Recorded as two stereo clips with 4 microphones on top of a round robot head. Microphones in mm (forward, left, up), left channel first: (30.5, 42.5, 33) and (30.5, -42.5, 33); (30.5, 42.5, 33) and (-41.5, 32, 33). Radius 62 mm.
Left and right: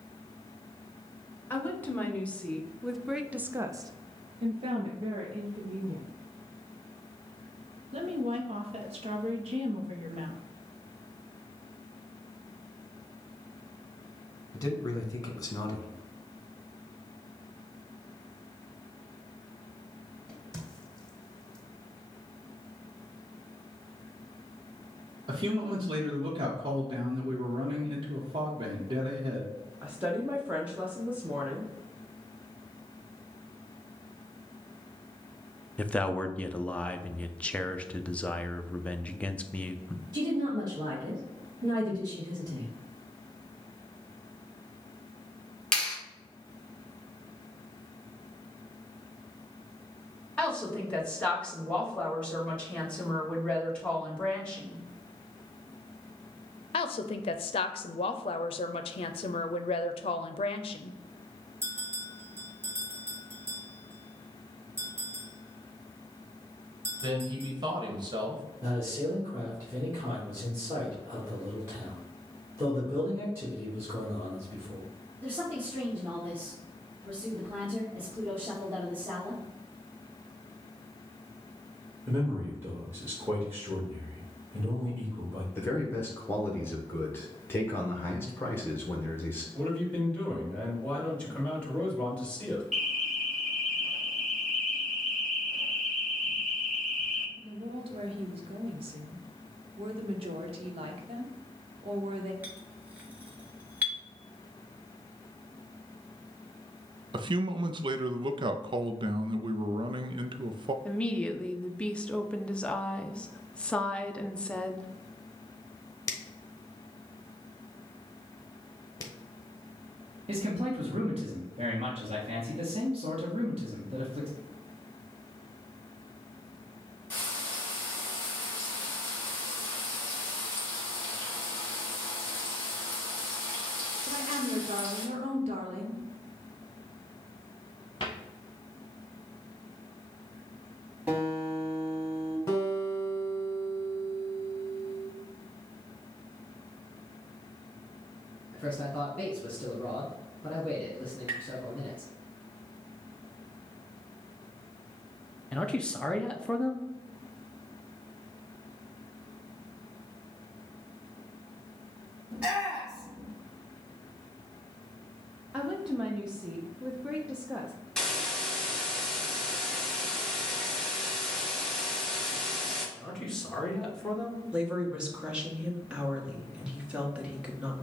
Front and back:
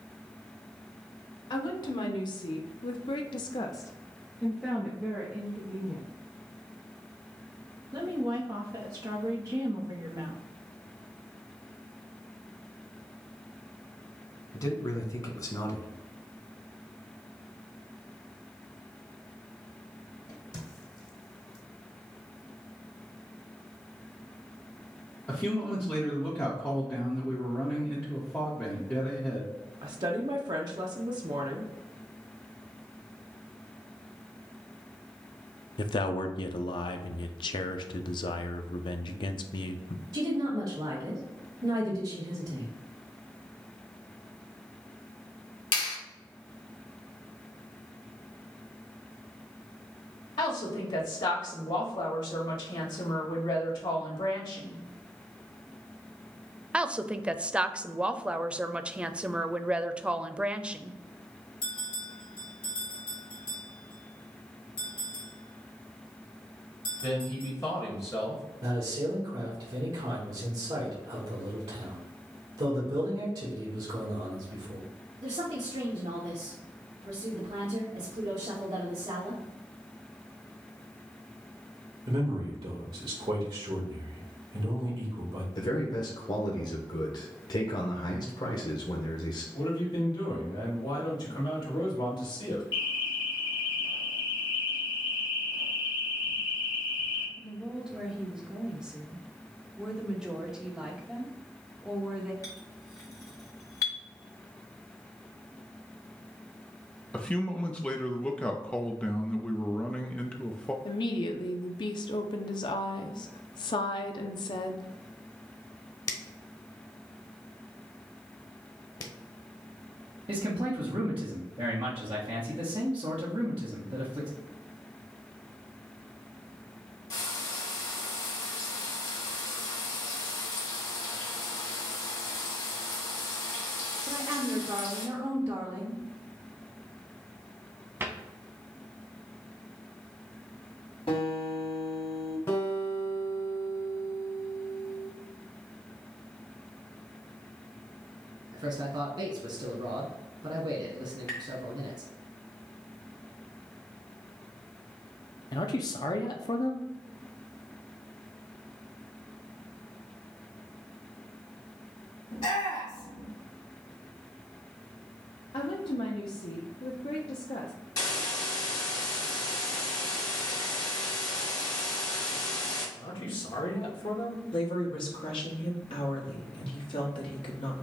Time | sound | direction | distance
1.5 | a woman speaking | 25° left | 1.3 m
7.9 | a woman speaking | 110° right | 0.9 m
14.5 | a man speaking | 45° left | 1.3 m
20.3 | a crack | 10° left | 2.5 m
25.3 | a man speaking | 65° right | 1.0 m
29.8 | a woman speaking | 165° right | 0.6 m
35.8 | a man speaking | 15° left | 0.6 m
40.1 | a woman speaking | 140° right | 2.5 m
45.7 | a clap | 10° left | 1.4 m
50.4 | a woman speaking | 15° left | 2 m
56.7 | a woman speaking | 110° left | 0.5 m
61.6 | a bell | 30° right | 1.8 m
67.0 | a man speaking | 55° right | 1.3 m
68.6 | a man speaking | 155° right | 1.6 m
75.2 | a woman speaking | 145° right | 1.9 m
82.1 | a man speaking | 160° right | 1.8 m
85.5 | a man speaking | 25° left | 1.0 m
89.5 | a man speaking | 15° left | 2.5 m
92.7 | an alarm | 5° left | 0.9 m
97.4 | a woman speaking | 85° right | 1.0 m
102.4 | a clink | 30° right | 1.0 m
107.1 | a man speaking | 70° right | 0.6 m
110.8 | a woman speaking | 15° left | 0.6 m
116.1 | a finger snap | 40° left | 0.9 m
120.3 | a man speaking | 125° right | 1.2 m
127.1 | frying | 25° left | 1.7 m
134.1 | a woman speaking | 110° right | 1.3 m
138.0 | a cupboard door | 140° left | 0.9 m
141.1 | a guitar | 20° right | 2 m
142.5 | a guitar | 40° left | 1.8 m
148.5 | a man speaking | 165° left | 1.3 m
151.3 | tapping | 50° right | 1.6 m
155.5 | a man speaking | 15° left | 0.5 m
162.3 | a shout | 15° right | 1.3 m
165.5 | a woman speaking | 10° right | 0.7 m
168.0 | a hiss | 10° left | 1.2 m
173.0 | a man speaking | 5° left | 1.6 m
174.5 | a woman speaking | 15° right | 1.4 m